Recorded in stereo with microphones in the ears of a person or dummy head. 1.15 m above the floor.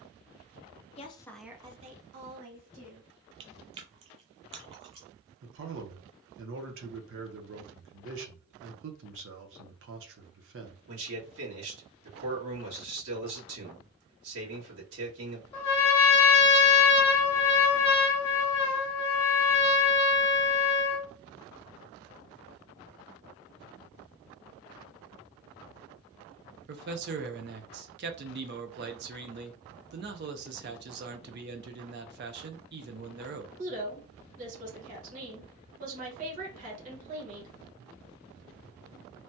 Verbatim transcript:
Yes, sire, as they always do. The Parliament, in order to repair their broken condition and put themselves in a posture of defense. When she had finished, the courtroom was as still as a tomb, saving for the ticking of... Professor Aronnax, Captain Nemo replied serenely. The Nautilus's hatches aren't to be entered in that fashion, even when they're open. Pluto, this was the cat's name, was my favorite pet and playmate.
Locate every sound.
1.0 s a woman speaking: 35° left (ahead or behind), 0.6 m; by 3.1 s 75° right (ahead or behind), 1.5 m
3.4 s chewing: 35° right (ahead or behind), 0.6 m
5.4 s a man speaking: 60° right (ahead or behind), 0.8 m
10.9 s a man speaking: 75° right (ahead or behind), 1.8 m
15.5 s a trumpet: 20° left (ahead or behind), 1.0 m
26.7 s a man speaking: 50° right (ahead or behind), 0.6 m
33.6 s a woman speaking: 45° right (ahead or behind), 1.3 m